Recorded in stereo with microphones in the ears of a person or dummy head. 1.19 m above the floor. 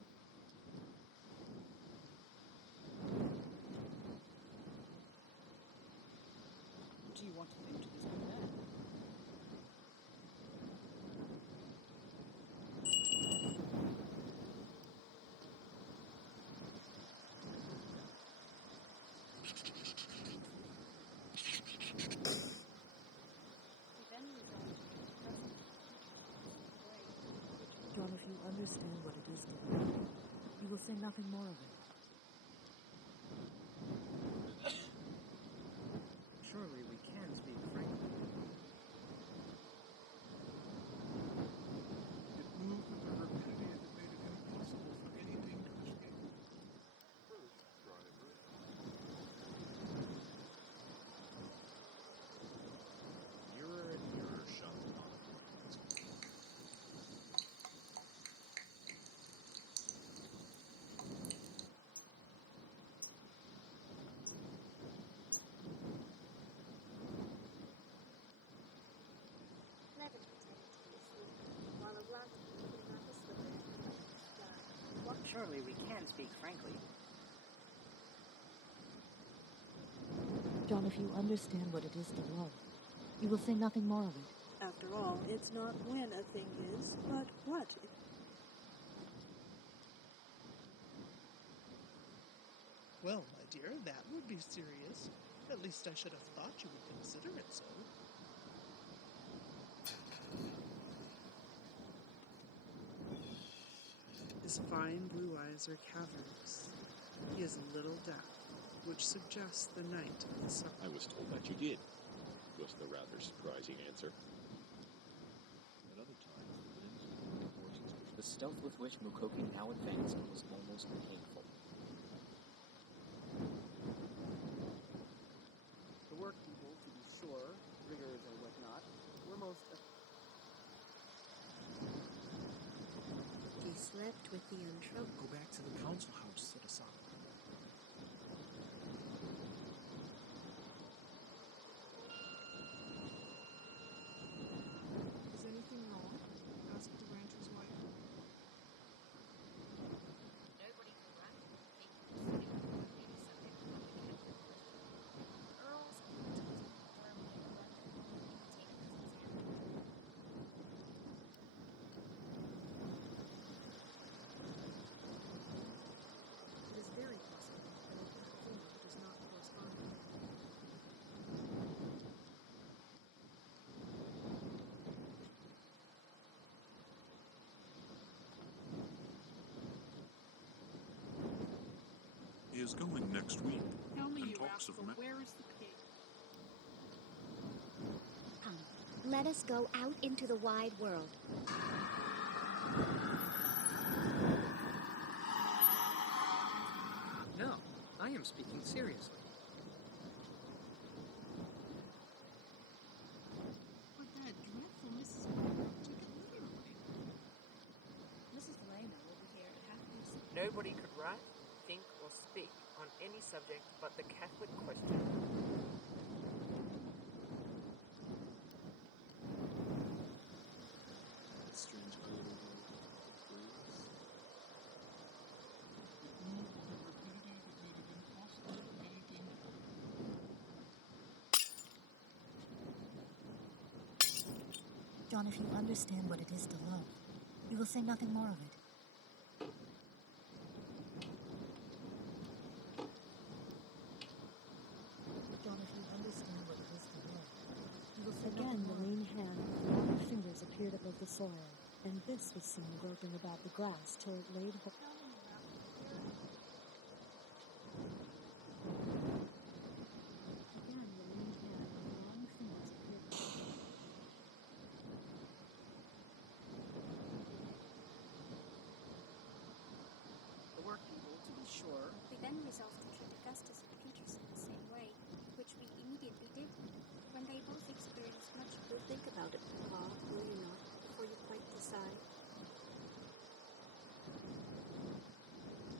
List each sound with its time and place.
7.0 s a man speaking: 35° left (ahead or behind)
12.8 s a bell: 75° left (ahead or behind)
19.4 s writing: 40° right (ahead or behind)
22.2 s a snare drum: 20° left (ahead or behind)
24.0 s a woman speaking: 5° left (ahead or behind)
27.9 s a woman speaking: 10° left (ahead or behind)
34.5 s a sneeze: 30° right (ahead or behind)
36.4 s a man speaking: 15° right (ahead or behind)
42.4 s a man speaking: 70° right (ahead or behind)
47.3 s a man speaking: 15° right (ahead or behind)
53.5 s a man speaking: 25° right (ahead or behind)
55.9 s dripping: 85° right
62.0 s hammering: 5° left (ahead or behind)
70.0 s a woman speaking: 20° right (ahead or behind)
75.2 s a man speaking: 15° right (ahead or behind)
80.7 s a woman speaking: centre (ahead or behind)
84.6 s a woman speaking: 10° left (ahead or behind)
93.0 s a woman speaking: 40° left (ahead or behind)
99.8 s a squeak: 55° left (ahead or behind)
104.4 s a woman speaking: 40° left (ahead or behind)
110.8 s a man speaking: 35° right (ahead or behind)
115.9 s a man speaking: 35° right (ahead or behind)
118.2 s a man speaking: 20° right (ahead or behind)
126.1 s a man speaking: 25° left (ahead or behind)
133.6 s a woman speaking: 40° right (ahead or behind)
135.2 s a man speaking: 50° right (ahead or behind)
142.0 s a flute: 40° right (ahead or behind)
145.3 s a woman speaking: 65° right (ahead or behind)
150.5 s a woman speaking: 70° right (ahead or behind)
155.5 s a woman speaking: 70° right (ahead or behind)
166.7 s a woman speaking: 90° right
182.5 s a man speaking: 75° left (ahead or behind)
183.9 s a woman speaking: 60° left (ahead or behind)
188.4 s a woman speaking: 40° right (ahead or behind)
191.5 s a siren: 55° left (ahead or behind); by 197.2 s 85° left
197.3 s a man speaking: 55° left (ahead or behind)
204.0 s a woman speaking: 60° left (ahead or behind)
208.3 s a woman speaking: 50° left (ahead or behind)
210.3 s a woman speaking: 15° right (ahead or behind)
221.5 s a man speaking: 50° left (ahead or behind)
226.0 s a man speaking: 35° right (ahead or behind)
228.4 s a crack: 25° right (ahead or behind)
231.3 s breaking glass: 45° left (ahead or behind)
235.1 s a woman speaking: 70° right (ahead or behind)
239.4 s a cupboard door: 5° left (ahead or behind)
245.4 s a woman speaking: 80° right
248.2 s a woman speaking: 35° left (ahead or behind)
254.8 s a woman speaking: 55° right (ahead or behind)
260.5 s a woman speaking: 80° left
263.1 s a gunshot: 85° right
270.6 s a man speaking: 75° right (ahead or behind)
272.1 s a woman speaking: 50° left (ahead or behind)
278.7 s a woman speaking: 55° right (ahead or behind)